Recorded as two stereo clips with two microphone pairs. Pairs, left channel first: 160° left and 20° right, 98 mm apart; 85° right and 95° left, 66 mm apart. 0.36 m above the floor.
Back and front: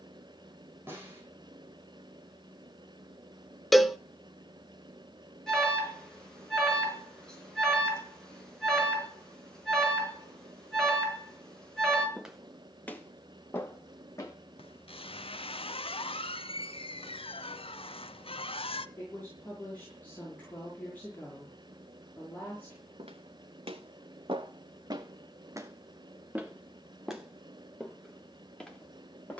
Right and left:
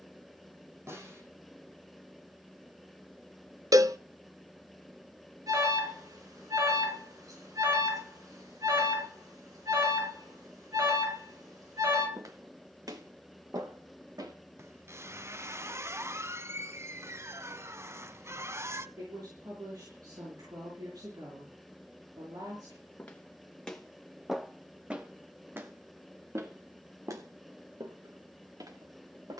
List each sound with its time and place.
0.9 s a snare drum: 50° left, 6.5 m
3.7 s a cowbell: 70° left, 0.7 m
5.5 s an alarm: 75° left, 6 m
12.2 s footsteps: 60° left, 1.1 m; by 14.3 s 105° left, 3.5 m
14.6 s a squeak: 140° left, 0.6 m
19.0 s a woman speaking: 90° left, 6.5 m
23.0 s footsteps: 15° right, 1.8 m; by 29.4 s 85° left, 3 m